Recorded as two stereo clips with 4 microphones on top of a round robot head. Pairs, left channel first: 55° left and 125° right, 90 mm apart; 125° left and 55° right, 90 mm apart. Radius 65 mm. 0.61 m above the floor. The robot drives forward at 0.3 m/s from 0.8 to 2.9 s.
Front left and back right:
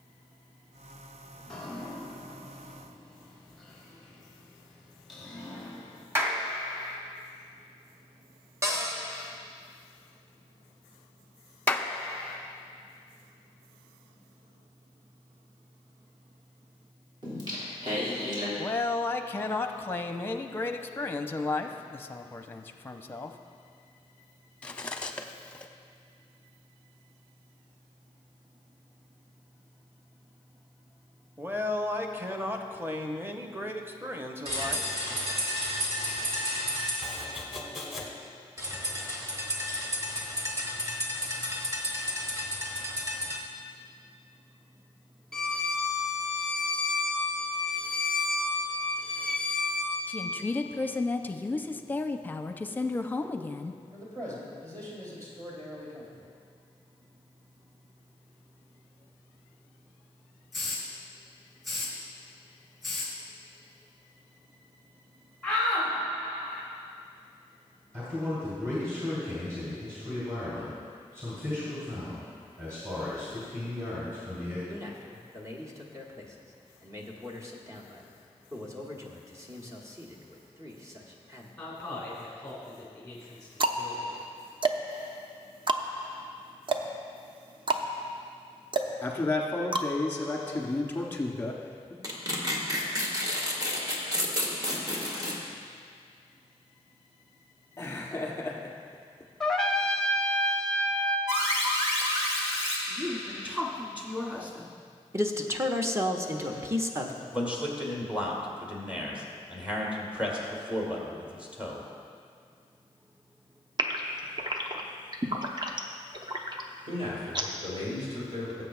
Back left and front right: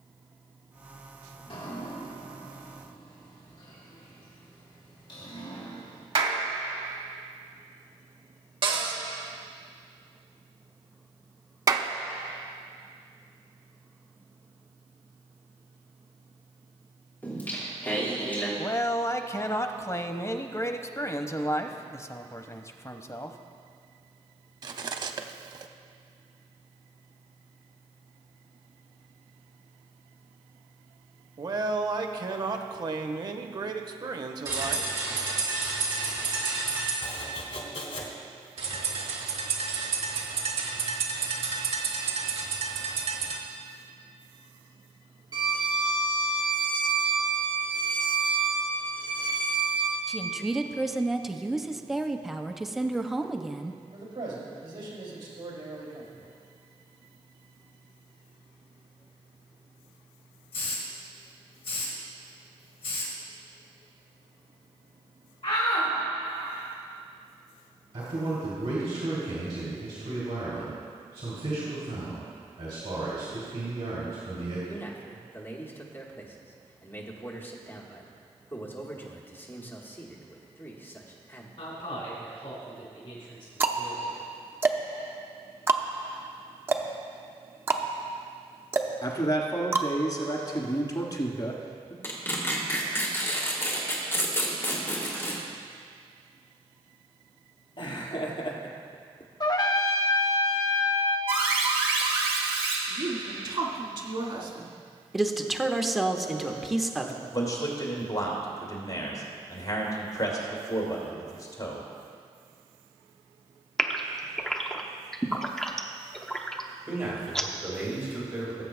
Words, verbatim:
Hey, Leland. Well, I cannot claim any great experience in life, the sawhorse answered for himself. Well, I cannot claim any great experience in life. She entreated Percinet to use his fairy power to send her home again. For the present, the position is extraordinarily comfortable. After one of the greatest hurricanes in the history of Ireland, some fish were found as far as fifteen yards from the edge. Soon after, the ladies took their places and made the porter sit down by them, who was overjoyed to see himself seated with three such animals. Our pie had halted at the entrance to the building. After that followed days of activity in Tortuga, you've been talking to your husband. It is to turn ourselves into a piece of... Von Schlichten and Blount put in theirs, and Harrington pressed the floor button with his toe. Soon after, the ladies took their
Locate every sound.
1.3 s dripping: 140° left, 1.9 m; by 6.0 s 145° left, 2.5 m
6.2 s a clap: 60° right, 1.6 m
8.6 s a cupboard door: 70° right, 1.0 m
11.7 s a clap: 15° right, 0.6 m
17.2 s singing: 165° right, 3 m
18.6 s a man speaking: 105° left, 0.7 m
24.6 s cutlery clinking: 20° right, 0.5 m
31.4 s a man speaking: 65° right, 0.8 m
34.5 s a bird: 105° right, 3 m
37.0 s chopping: 150° left, 1.1 m
38.6 s a bird: 65° right, 1.2 m
45.3 s a violin: 35° right, 1.4 m
50.1 s a woman speaking: 25° left, 0.5 m
53.9 s a man speaking: 75° right, 3.5 m
60.5 s a hiss: 145° left, 2 m
65.4 s a shout: 140° left, 2.5 m
67.9 s a man speaking: 65° right, 2.5 m
74.7 s a man speaking: 175° right, 1.4 m
81.6 s a man speaking: 135° left, 3 m
83.6 s ticking: 120° right, 0.8 m
89.0 s a man speaking: 120° left, 1.5 m
92.0 s tearing paper: 170° right, 1.5 m
97.8 s laughter: 115° left, 1.9 m
99.4 s a trumpet: 140° left, 1.0 m
101.3 s an alarm: 85° right, 1.9 m
102.9 s a woman speaking: 50° right, 1.8 m
105.1 s a man speaking: 145° right, 0.8 m
107.3 s a man speaking: 160° left, 2.5 m
113.8 s a gasp: 155° right, 0.8 m
116.9 s a man speaking: 120° right, 4 m